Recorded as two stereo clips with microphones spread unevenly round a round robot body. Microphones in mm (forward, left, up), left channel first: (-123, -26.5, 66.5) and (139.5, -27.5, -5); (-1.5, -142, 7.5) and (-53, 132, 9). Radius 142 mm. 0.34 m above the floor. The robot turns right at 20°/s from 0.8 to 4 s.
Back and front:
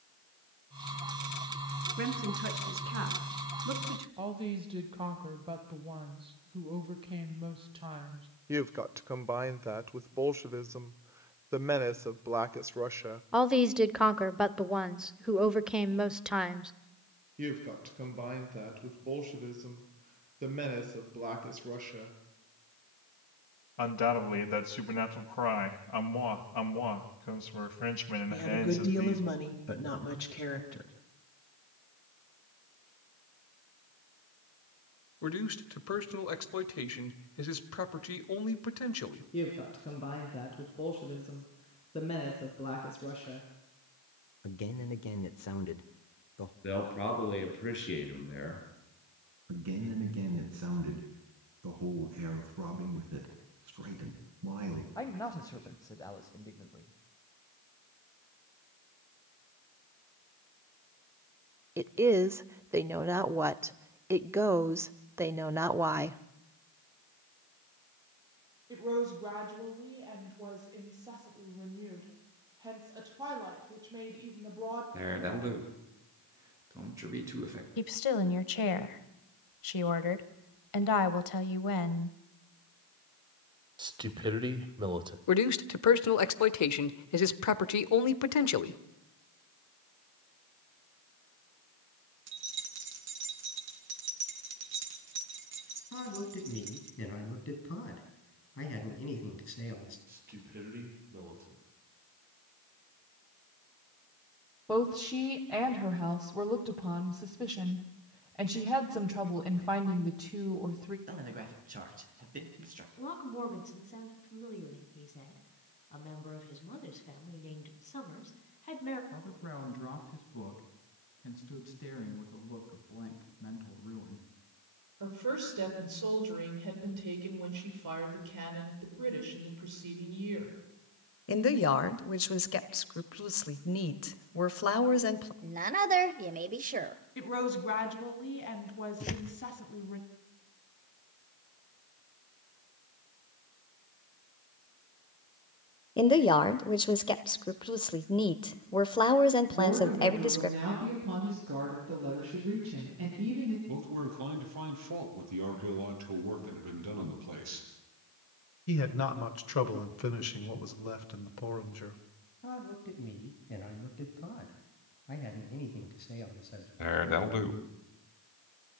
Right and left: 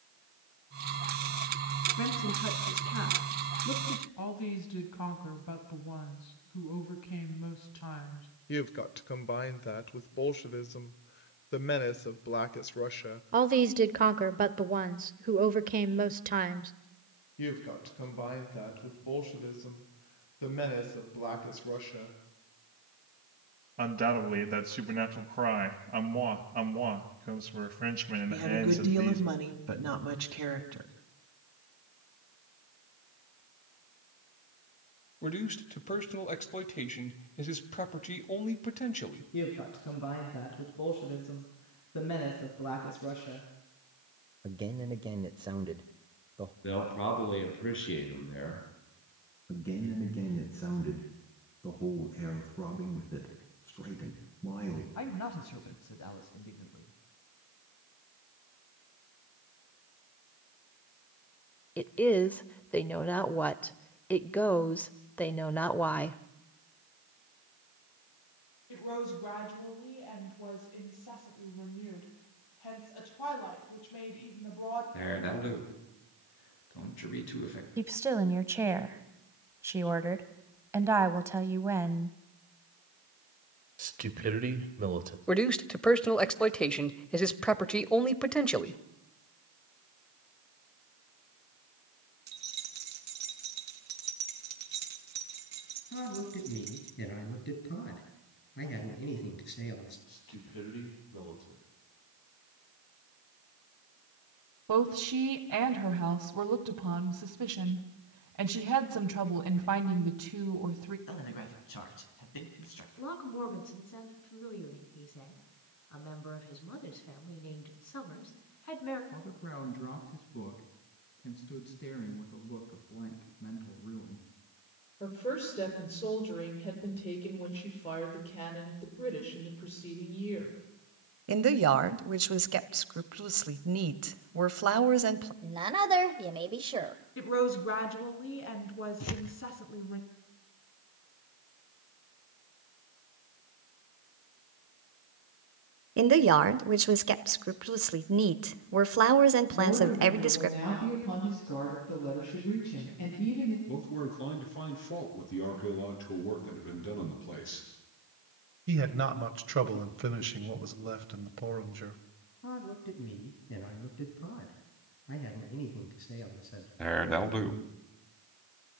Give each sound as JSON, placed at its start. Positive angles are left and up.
{"t": 2.0, "sound": "a woman speaking", "azimuth_deg": -50, "distance_m": 3.5}
{"t": 4.2, "sound": "a woman speaking", "azimuth_deg": -60, "distance_m": 2.5}
{"t": 8.5, "sound": "a woman speaking", "azimuth_deg": -55, "distance_m": 1.0}
{"t": 13.3, "sound": "a woman speaking", "azimuth_deg": 60, "distance_m": 1.1}
{"t": 17.4, "sound": "a woman speaking", "azimuth_deg": -60, "distance_m": 5.5}
{"t": 23.8, "sound": "a man speaking", "azimuth_deg": 160, "distance_m": 2.0}
{"t": 28.3, "sound": "a woman speaking", "azimuth_deg": 120, "distance_m": 2.5}
{"t": 35.2, "sound": "a man speaking", "azimuth_deg": -140, "distance_m": 2.0}
{"t": 39.3, "sound": "a woman speaking", "azimuth_deg": -105, "distance_m": 4.0}
{"t": 44.4, "sound": "a man speaking", "azimuth_deg": 170, "distance_m": 1.1}
{"t": 46.6, "sound": "a man speaking", "azimuth_deg": -130, "distance_m": 9.5}
{"t": 49.5, "sound": "a man speaking", "azimuth_deg": 5, "distance_m": 4.0}
{"t": 55.0, "sound": "a man speaking", "azimuth_deg": -95, "distance_m": 2.0}
{"t": 61.8, "sound": "a woman speaking", "azimuth_deg": -5, "distance_m": 0.8}
{"t": 68.7, "sound": "a woman speaking", "azimuth_deg": -75, "distance_m": 8.0}
{"t": 74.9, "sound": "a man speaking", "azimuth_deg": -75, "distance_m": 6.0}
{"t": 77.8, "sound": "a woman speaking", "azimuth_deg": 180, "distance_m": 1.9}
{"t": 83.8, "sound": "a man speaking", "azimuth_deg": 50, "distance_m": 1.7}
{"t": 85.3, "sound": "a man speaking", "azimuth_deg": -165, "distance_m": 1.3}
{"t": 92.3, "sound": "keys jangling", "azimuth_deg": 45, "distance_m": 2.5}
{"t": 95.9, "sound": "a man speaking", "azimuth_deg": -130, "distance_m": 7.0}
{"t": 100.1, "sound": "a man speaking", "azimuth_deg": -55, "distance_m": 9.5}
{"t": 104.7, "sound": "a woman speaking", "azimuth_deg": 80, "distance_m": 2.5}
{"t": 111.1, "sound": "a man speaking", "azimuth_deg": -60, "distance_m": 5.5}
{"t": 113.0, "sound": "a woman speaking", "azimuth_deg": -110, "distance_m": 5.0}
{"t": 119.1, "sound": "a man speaking", "azimuth_deg": -130, "distance_m": 3.5}
{"t": 125.0, "sound": "a woman speaking", "azimuth_deg": -10, "distance_m": 8.5}
{"t": 131.3, "sound": "a woman speaking", "azimuth_deg": 130, "distance_m": 1.6}
{"t": 135.4, "sound": "a woman speaking", "azimuth_deg": 30, "distance_m": 1.2}
{"t": 137.2, "sound": "a woman speaking", "azimuth_deg": -125, "distance_m": 3.0}
{"t": 139.0, "sound": "tearing paper", "azimuth_deg": -120, "distance_m": 1.5}
{"t": 146.0, "sound": "a woman speaking", "azimuth_deg": 95, "distance_m": 1.0}
{"t": 149.5, "sound": "a woman speaking", "azimuth_deg": -40, "distance_m": 8.5}
{"t": 153.7, "sound": "a man speaking", "azimuth_deg": -25, "distance_m": 7.0}
{"t": 158.7, "sound": "a man speaking", "azimuth_deg": 140, "distance_m": 1.8}
{"t": 162.4, "sound": "a man speaking", "azimuth_deg": -120, "distance_m": 3.0}
{"t": 166.8, "sound": "a man speaking", "azimuth_deg": -165, "distance_m": 3.0}